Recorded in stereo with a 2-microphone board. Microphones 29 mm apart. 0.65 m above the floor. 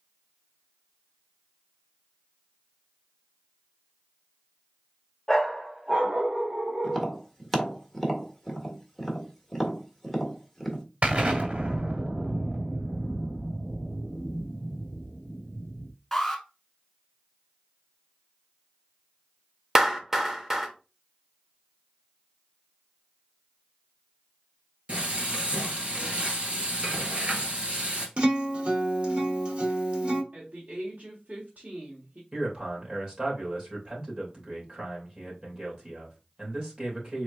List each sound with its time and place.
5.3 s a dog barking: 5° left (ahead or behind), 0.9 m; by 7.1 s 65° right (ahead or behind), 2 m
6.8 s tapping: centre (ahead or behind), 1.3 m
11.0 s an explosion: 55° right (ahead or behind), 1.7 m
16.1 s an alarm: 10° left (ahead or behind), 1.2 m
19.8 s a clap: 15° right (ahead or behind), 0.9 m
24.9 s frying: 60° right (ahead or behind), 1.9 m
28.2 s a guitar: 50° right (ahead or behind), 1.1 m
30.3 s a woman speaking: 75° right (ahead or behind), 1.7 m
32.3 s a man speaking: 40° right (ahead or behind), 3 m